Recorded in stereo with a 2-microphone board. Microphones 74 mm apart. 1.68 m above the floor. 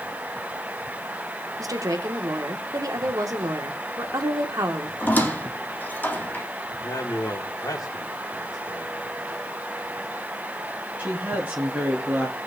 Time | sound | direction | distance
1.6 | a woman speaking | 60° right (ahead or behind) | 1.4 m
5.0 | a squeak | 25° left (ahead or behind) | 1.7 m
6.8 | a man speaking | 60° left (ahead or behind) | 1.6 m
11.0 | a woman speaking | 20° right (ahead or behind) | 4 m